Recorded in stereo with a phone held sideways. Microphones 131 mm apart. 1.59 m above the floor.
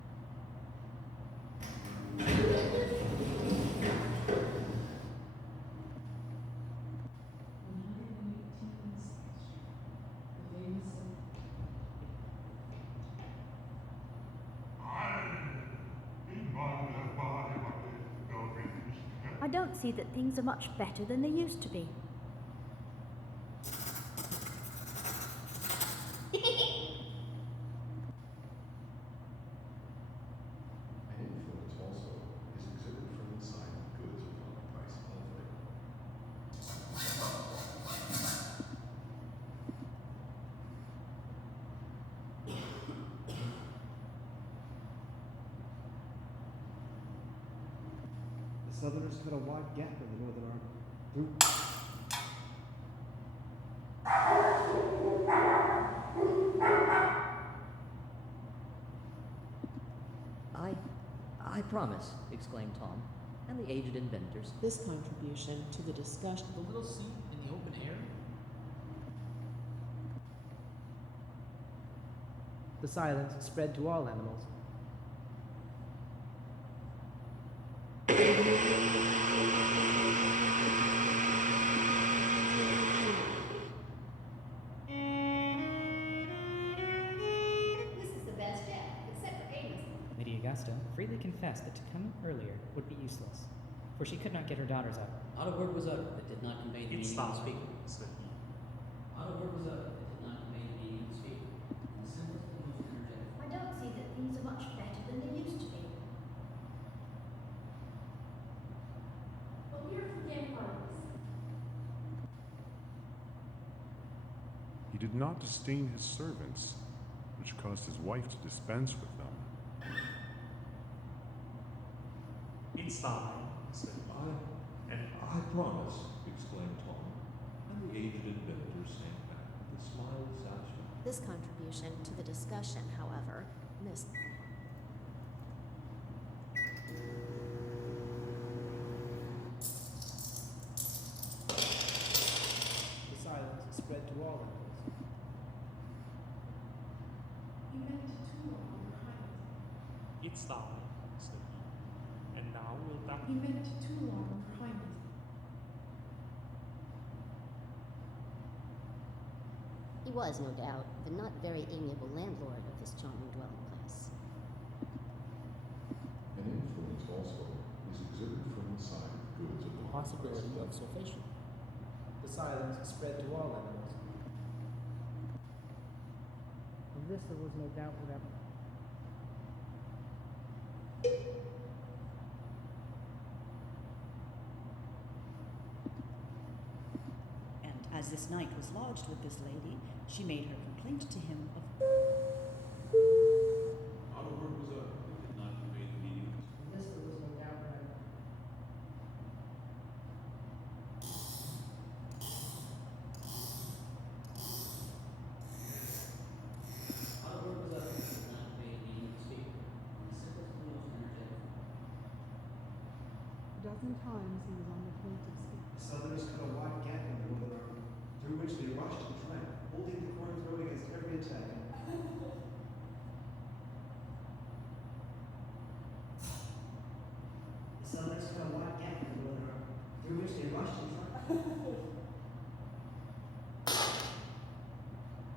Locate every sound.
1.6 s a sliding door: 70° right (ahead or behind), 1.6 m
7.6 s a woman speaking: 45° left (ahead or behind), 3 m
11.1 s running footsteps: 55° left (ahead or behind), 4.5 m; by 14.3 s 60° left (ahead or behind), 3 m
14.8 s singing: 5° right (ahead or behind), 3.5 m
19.4 s a woman speaking: 15° left (ahead or behind), 0.6 m
23.6 s writing: 60° left (ahead or behind), 1.2 m
26.3 s a giggle: 35° left (ahead or behind), 1.3 m
31.1 s a man speaking: 5° left (ahead or behind), 6 m
36.5 s a zipper: 40° left (ahead or behind), 5.5 m
42.5 s a cough: 80° right, 2.5 m
48.6 s a man speaking: 60° right (ahead or behind), 0.8 m
51.4 s breaking glass: 5° right (ahead or behind), 1.5 m
54.0 s a dog barking: 20° right (ahead or behind), 4.5 m
60.5 s a man speaking: centre (ahead or behind), 0.5 m
64.6 s a woman speaking: 60° right (ahead or behind), 0.7 m
66.5 s a man speaking: 35° right (ahead or behind), 1.4 m
72.8 s a man speaking: 10° right (ahead or behind), 0.6 m
78.1 s a blender: 75° right (ahead or behind), 0.6 m
84.9 s a violin: 60° left (ahead or behind), 0.8 m
88.0 s a woman speaking: 70° right (ahead or behind), 2.5 m
90.2 s a man speaking: 60° left (ahead or behind), 0.8 m
95.3 s a man speaking: 85° left, 1.7 m
96.9 s a man speaking: 20° left (ahead or behind), 1.7 m
99.1 s a man speaking: 85° left, 7 m
103.4 s a woman speaking: centre (ahead or behind), 6 m
109.7 s a woman speaking: 35° left (ahead or behind), 7 m
114.9 s a man speaking: 15° right (ahead or behind), 0.5 m
119.8 s a guitar: 5° right (ahead or behind), 1.6 m
122.8 s a man speaking: 25° left (ahead or behind), 2.5 m
124.1 s a man speaking: 80° left, 1.3 m
131.1 s a woman speaking: centre (ahead or behind), 0.8 m
134.1 s a microwave: 20° left (ahead or behind), 0.9 m
139.6 s a dropped coin: 45° left (ahead or behind), 1.8 m
143.1 s a man speaking: 70° left (ahead or behind), 1.3 m
147.7 s a woman speaking: 70° left (ahead or behind), 7.5 m
150.2 s a man speaking: 40° right (ahead or behind), 0.9 m
153.3 s a woman speaking: 75° left (ahead or behind), 2.5 m
160.1 s a woman speaking: 30° left (ahead or behind), 0.6 m
166.3 s a man speaking: 45° right (ahead or behind), 1.9 m
169.8 s a man speaking: 45° right (ahead or behind), 0.8 m
172.2 s a man speaking: 40° right (ahead or behind), 1.8 m
176.9 s a man speaking: 15° left (ahead or behind), 0.5 m
181.0 s a cowbell: 60° left (ahead or behind), 1.3 m
187.6 s a woman speaking: 75° left (ahead or behind), 0.9 m
191.8 s a chime: 20° right (ahead or behind), 0.8 m
194.1 s a man speaking: 10° left (ahead or behind), 4 m
196.6 s a man speaking: 60° left (ahead or behind), 7.5 m
201.0 s cutlery clinking: 65° right (ahead or behind), 2.5 m
207.2 s a man speaking: 80° left, 4 m
213.6 s a woman speaking: 15° right (ahead or behind), 0.6 m
215.7 s a man speaking: 50° left (ahead or behind), 8 m
221.7 s laughter: 35° left (ahead or behind), 7.5 m
226.2 s chopping: 25° right (ahead or behind), 5.5 m
227.8 s a man speaking: 80° left, 5.5 m
231.1 s laughter: 25° left (ahead or behind), 1.2 m
233.7 s a gunshot: 30° left (ahead or behind), 0.7 m